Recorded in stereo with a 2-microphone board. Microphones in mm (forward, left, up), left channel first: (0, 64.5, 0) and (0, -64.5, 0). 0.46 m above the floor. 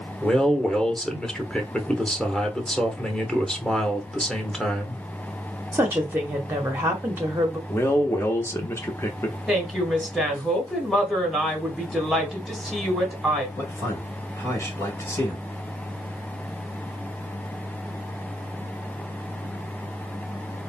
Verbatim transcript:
"Well, well," said Mister Pickwick with a sigh, but softening into a smile at the same time. Such a thing had never happened to her before. "Well, well," said Mister Pickwick. "Thank you, Miss Stanhope, and Mother and I would be delighted to see you at I... What fun. How I should like to see him."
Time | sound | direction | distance
0.2 | a man speaking | 5° left (ahead or behind) | 0.9 m
5.7 | a woman speaking | 15° right (ahead or behind) | 0.9 m
7.7 | a man speaking | 20° left (ahead or behind) | 0.7 m
9.5 | a woman speaking | centre (ahead or behind) | 1.6 m
13.6 | a man speaking | 20° left (ahead or behind) | 2 m